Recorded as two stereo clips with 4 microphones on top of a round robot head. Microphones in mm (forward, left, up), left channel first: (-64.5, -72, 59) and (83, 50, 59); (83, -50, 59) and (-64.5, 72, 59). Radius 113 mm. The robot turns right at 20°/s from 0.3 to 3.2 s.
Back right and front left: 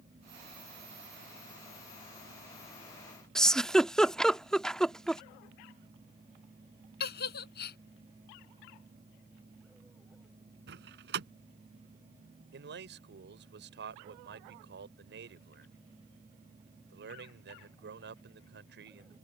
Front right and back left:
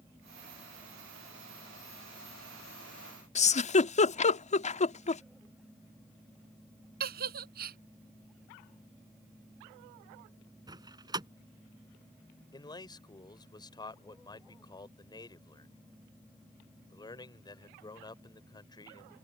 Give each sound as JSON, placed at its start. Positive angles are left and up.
{"t": 3.4, "sound": "a giggle", "azimuth_deg": -55}
{"t": 7.0, "sound": "a giggle", "azimuth_deg": 180}
{"t": 10.7, "sound": "a door slam", "azimuth_deg": 70}
{"t": 12.5, "sound": "a man speaking", "azimuth_deg": 25}